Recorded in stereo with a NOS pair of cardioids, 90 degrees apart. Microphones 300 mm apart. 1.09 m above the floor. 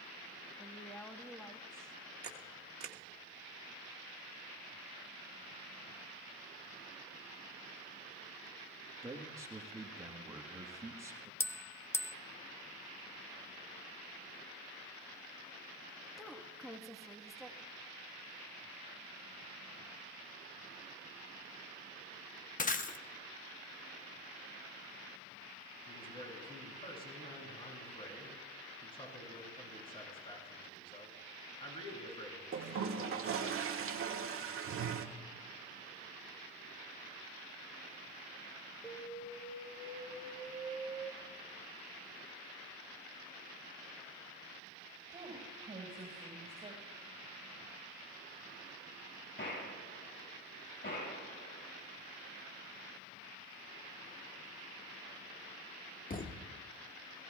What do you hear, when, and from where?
0.6 s a woman speaking: 5° left, 1.4 m
2.2 s a camera shutter: 55° right, 1.8 m
9.0 s a man speaking: 10° right, 1.3 m
11.4 s a bell: 10° left, 0.8 m
16.2 s a woman speaking: straight ahead, 1.4 m
22.6 s breaking glass: 30° left, 0.9 m
25.9 s a man speaking: 20° left, 7 m
32.5 s a toilet flushing: 50° right, 1.3 m
38.8 s an alarm: straight ahead, 2 m
45.1 s a woman speaking: 20° right, 5 m
49.4 s a gunshot: 40° left, 6 m
56.1 s a thud: 30° left, 1.2 m